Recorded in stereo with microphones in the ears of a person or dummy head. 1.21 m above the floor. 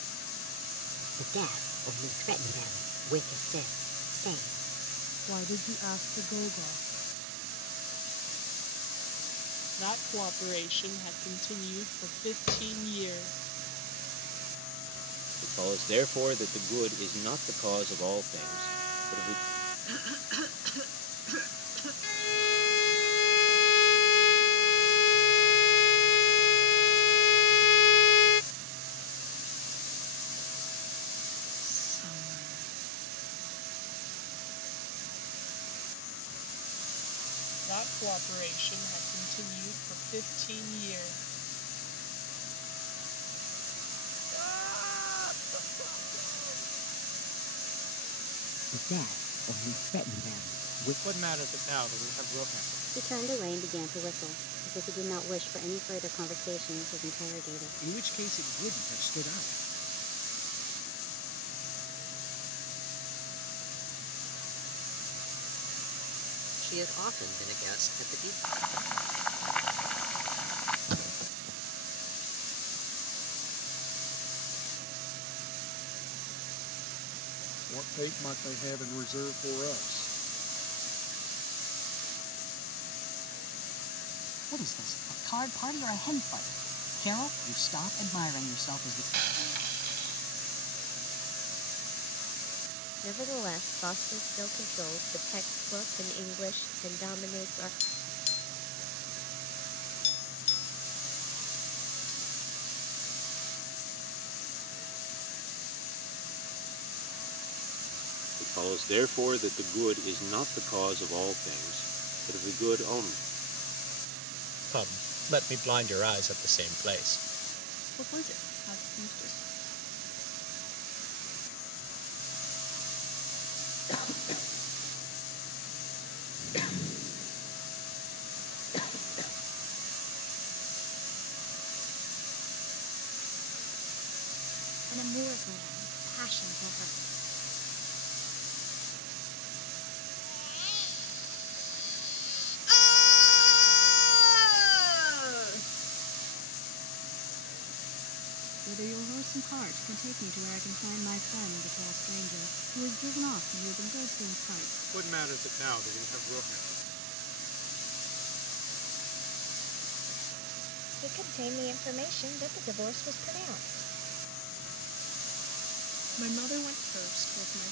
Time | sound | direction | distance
1.2 | a woman speaking | 85° right | ?
5.3 | a woman speaking | 55° left (ahead or behind) | ?
9.8 | a woman speaking | 40° left (ahead or behind) | ?
12.5 | a thud | 55° left (ahead or behind) | ?
15.4 | a man speaking | 35° right (ahead or behind) | ?
18.4 | a trumpet | 35° right (ahead or behind) | ?
19.9 | a cough | 80° right | ?
22.0 | a violin | 65° left (ahead or behind) | ?
31.6 | whispering | 60° right (ahead or behind) | ?
37.7 | a woman speaking | 50° left (ahead or behind) | ?
44.3 | crying | 85° right | ?
48.7 | a woman speaking | 65° left (ahead or behind) | ?
51.0 | a man speaking | 45° right (ahead or behind) | ?
53.0 | a woman speaking | 5° right (ahead or behind) | ?
57.8 | a man speaking | 55° left (ahead or behind) | ?
66.6 | a man speaking | 85° right | ?
68.4 | boiling | 10° left (ahead or behind) | ?
70.9 | a thud | 70° right (ahead or behind) | ?
77.7 | a man speaking | 25° left (ahead or behind) | ?
84.5 | a man speaking | 30° left (ahead or behind) | ?
89.1 | breaking glass | 60° right (ahead or behind) | ?
93.0 | a woman speaking | 15° left (ahead or behind) | ?
97.8 | tapping | 40° left (ahead or behind) | ?
108.4 | a man speaking | 40° right (ahead or behind) | ?
114.7 | a man speaking | 55° right (ahead or behind) | ?
118.0 | a woman speaking | 70° left (ahead or behind) | ?
123.9 | a cough | 35° left (ahead or behind) | ?
134.9 | a woman speaking | 60° right (ahead or behind) | ?
140.2 | a baby crying | 45° left (ahead or behind) | ?
142.7 | a scream | 60° left (ahead or behind) | ?
148.7 | a woman speaking | 65° right (ahead or behind) | ?
154.9 | a man speaking | 65° right (ahead or behind) | ?
161.0 | a woman speaking | 55° right (ahead or behind) | ?
166.2 | a woman speaking | 55° right (ahead or behind) | ?